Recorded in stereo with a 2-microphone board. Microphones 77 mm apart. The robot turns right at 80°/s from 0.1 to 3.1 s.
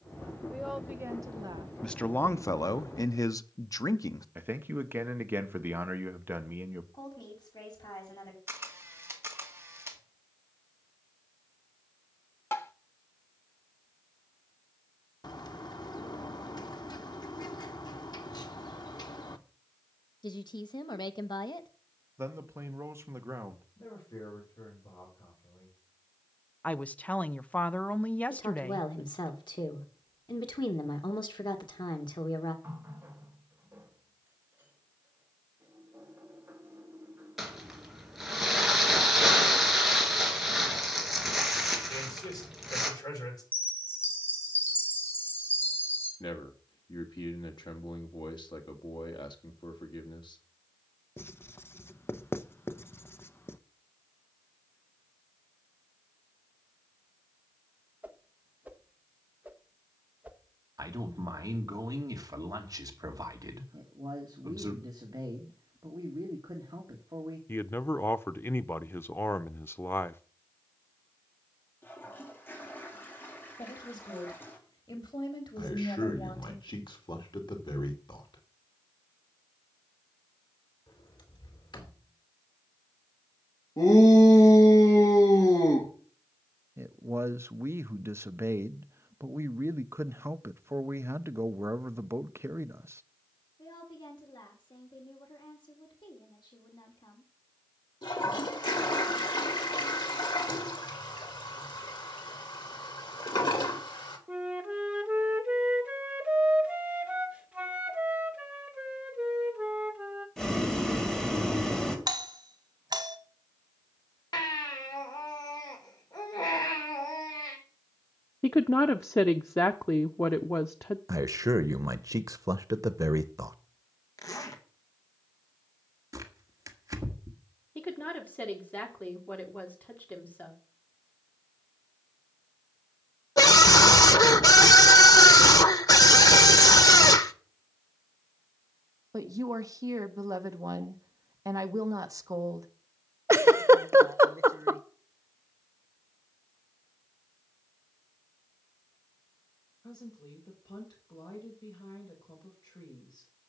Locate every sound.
0.5 s a woman speaking: 170° left, 1.2 m; by 1.7 s 95° right, 1.2 m
1.8 s a man speaking: 5° left, 0.7 m; by 4.2 s 110° left, 0.7 m
4.3 s a man speaking: 30° right (ahead or behind), 1.2 m
6.9 s a woman speaking: 60° left (ahead or behind), 7.5 m
8.5 s a camera shutter: 35° right (ahead or behind), 1.8 m
12.5 s tapping: 30° left (ahead or behind), 0.8 m
15.2 s a bird: 65° left (ahead or behind), 1.0 m
20.2 s a woman speaking: 70° left (ahead or behind), 1.1 m
22.2 s a man speaking: 35° right (ahead or behind), 1.7 m
23.8 s a man speaking: 65° left (ahead or behind), 5.5 m
26.6 s a woman speaking: 20° left (ahead or behind), 0.6 m
28.3 s a woman speaking: 75° left (ahead or behind), 2 m
32.6 s a running tap: 25° right (ahead or behind), 4 m
37.4 s crumpling: 5° right (ahead or behind), 3.5 m
41.9 s a man speaking: 55° left (ahead or behind), 7.5 m
43.5 s a chime: 25° left (ahead or behind), 3.5 m
46.2 s a man speaking: 75° left (ahead or behind), 2.5 m
51.2 s writing: 30° left (ahead or behind), 0.7 m
58.0 s a whoosh: 20° right (ahead or behind), 1.5 m
60.8 s a man speaking: 50° right (ahead or behind), 2.5 m
63.7 s a man speaking: 55° right (ahead or behind), 2 m
67.5 s a man speaking: 30° left (ahead or behind), 0.6 m
71.8 s a toilet flushing: 25° left (ahead or behind), 3.5 m
73.6 s a woman speaking: 75° left (ahead or behind), 3.5 m
75.6 s a man speaking: 85° left, 2.5 m
80.9 s a sliding door: 80° left, 3 m
83.8 s a shout: 45° left (ahead or behind), 2.5 m
86.8 s a man speaking: 35° right (ahead or behind), 0.7 m
93.6 s a woman speaking: 75° left (ahead or behind), 4 m
98.0 s a toilet flushing: 75° left (ahead or behind), 2 m
104.3 s a flute: 15° right (ahead or behind), 1.7 m
110.4 s boiling: 5° left (ahead or behind), 2.5 m
112.1 s a doorbell: 65° right (ahead or behind), 1.7 m
114.3 s a baby crying: 60° left (ahead or behind), 3.5 m
118.4 s a woman speaking: 35° left (ahead or behind), 0.5 m
121.1 s a man speaking: 45° right (ahead or behind), 0.7 m
124.2 s a zipper: 45° left (ahead or behind), 1.9 m
126.1 s tearing paper: 50° right (ahead or behind), 1.7 m
127.8 s a woman speaking: 20° left (ahead or behind), 3 m
133.4 s a scream: 50° left (ahead or behind), 1.0 m
139.1 s a woman speaking: 50° right (ahead or behind), 1.1 m
143.3 s a giggle: 35° right (ahead or behind), 0.6 m
149.8 s a woman speaking: 60° left (ahead or behind), 7 m